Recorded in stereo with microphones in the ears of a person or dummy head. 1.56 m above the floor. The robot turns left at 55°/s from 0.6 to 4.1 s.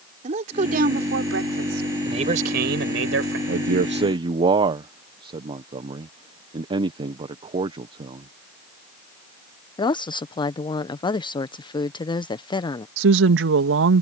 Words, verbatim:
And let's go down before breakfast. The neighbors came and made their friends. I dare say you are, said Montgomery, in anything but a cordial tone. It also supplied the want of other sorts of food to those that fed on it. Susan drew a long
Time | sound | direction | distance
0.2 | a woman speaking | 40° right | ?
2.0 | a man speaking | 30° right | ?
3.5 | a man speaking | 65° right (ahead or behind) | ?
9.8 | a woman speaking | 25° left (ahead or behind) | ?
13.0 | a woman speaking | 80° right | ?